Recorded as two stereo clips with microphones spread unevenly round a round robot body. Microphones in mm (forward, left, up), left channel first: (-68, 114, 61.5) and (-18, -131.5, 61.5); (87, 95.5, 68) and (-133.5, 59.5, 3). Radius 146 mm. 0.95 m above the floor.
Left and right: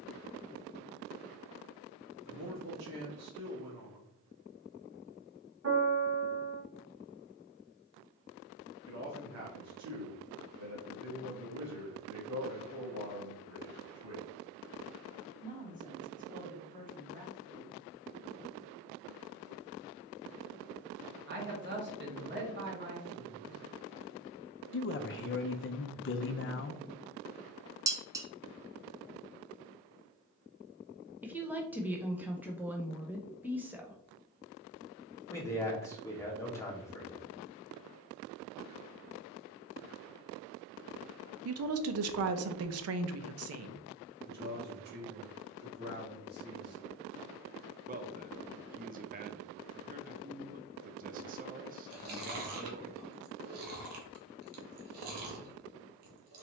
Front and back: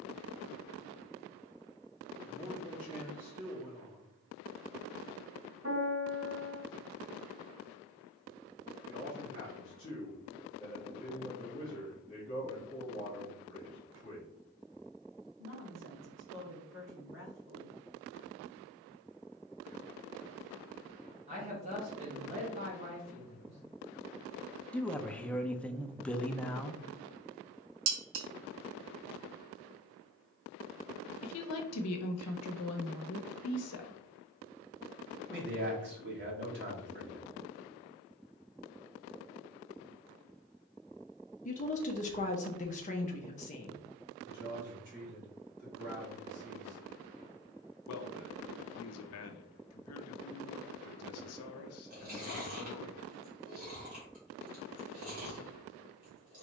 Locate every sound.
2.2 s a man speaking: 90° right, 1.4 m
5.6 s a piano: 110° right, 2.0 m
8.8 s a man speaking: 60° right, 1.7 m
15.4 s a woman speaking: 135° right, 2 m
21.3 s a man speaking: 120° right, 1.9 m
24.7 s a man speaking: 110° left, 0.6 m
27.9 s dishes clattering: 155° right, 0.6 m
31.2 s a woman speaking: 5° left, 0.9 m
35.3 s a man speaking: straight behind, 1.8 m
41.5 s a woman speaking: 60° right, 0.6 m
44.2 s a man speaking: 125° right, 2 m
47.9 s a man speaking: 25° right, 0.6 m
51.9 s chewing: 105° right, 1.3 m